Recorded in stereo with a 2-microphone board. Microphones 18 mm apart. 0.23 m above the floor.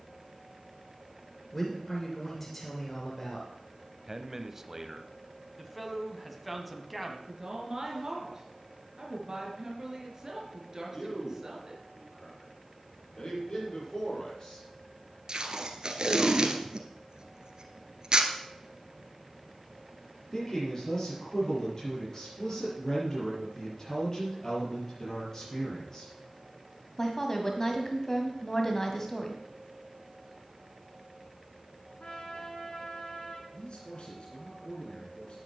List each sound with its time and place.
1.5 s a man speaking: 10° left (ahead or behind), 3 m
4.1 s a man speaking: 20° right (ahead or behind), 1.0 m
5.6 s a man speaking: 5° left (ahead or behind), 1.8 m
7.3 s a woman speaking: 20° right (ahead or behind), 3.5 m
10.9 s a man speaking: 40° left (ahead or behind), 6.5 m
15.3 s tape being pulled: 40° right (ahead or behind), 1.8 m
20.3 s a man speaking: 30° left (ahead or behind), 6.5 m
27.0 s a woman speaking: 25° left (ahead or behind), 1.6 m
32.0 s a trumpet: 60° left (ahead or behind), 3 m
33.5 s a man speaking: 60° left (ahead or behind), 2.5 m